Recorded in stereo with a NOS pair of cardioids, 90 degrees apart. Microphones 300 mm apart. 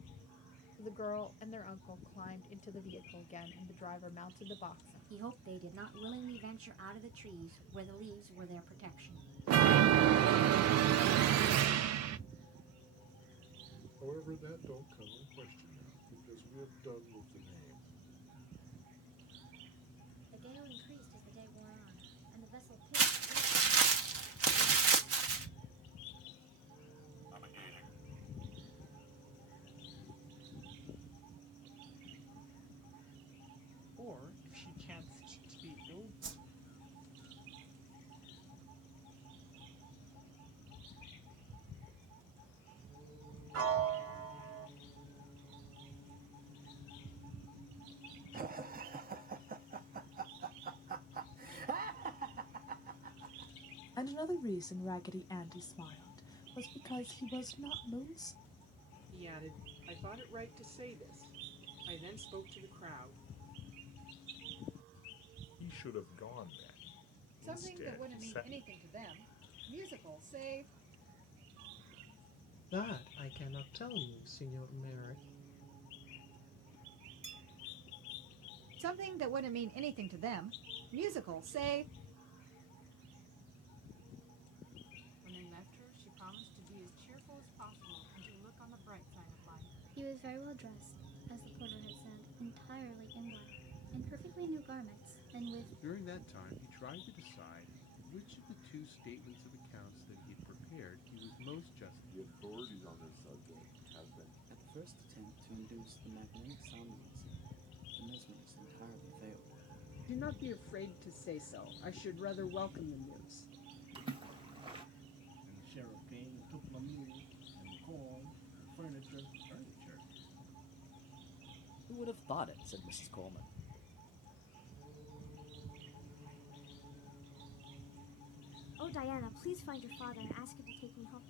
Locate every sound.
0.8 s a woman speaking: 25° left, 0.9 m
5.1 s a woman speaking: 50° right, 1.5 m
9.5 s a chime: 65° right, 0.5 m
14.0 s a man speaking: 15° right, 1.4 m
20.3 s a woman speaking: 50° right, 1.5 m
22.9 s crumpling: 55° right, 1.1 m
27.3 s a man speaking: 15° right, 1.6 m
34.0 s a woman speaking: straight ahead, 1.2 m
36.2 s a whoosh: 45° right, 1.2 m
43.5 s a piano: 55° right, 1.1 m
48.3 s laughter: 30° right, 1.0 m
54.0 s a woman speaking: 15° left, 1.1 m
59.1 s a woman speaking: 20° right, 1.3 m
65.6 s a man speaking: 55° left, 0.9 m
67.4 s a woman speaking: 25° right, 1.1 m
72.7 s a woman speaking: 30° left, 0.8 m
77.2 s a bell: 20° right, 1.6 m
78.8 s a woman speaking: 65° right, 0.6 m
85.2 s a woman speaking: 25° right, 1.6 m
90.0 s a woman speaking: 40° right, 1.3 m
95.8 s a man speaking: 45° left, 0.6 m
102.1 s a man speaking: 5° left, 1.1 m
104.5 s a man speaking: 30° right, 1.0 m
110.1 s a woman speaking: 45° left, 0.6 m
114.0 s a splash: 15° right, 1.1 m
115.5 s a man speaking: 35° right, 1.5 m
121.9 s a man speaking: 25° left, 0.6 m
128.8 s a woman speaking: 55° left, 0.6 m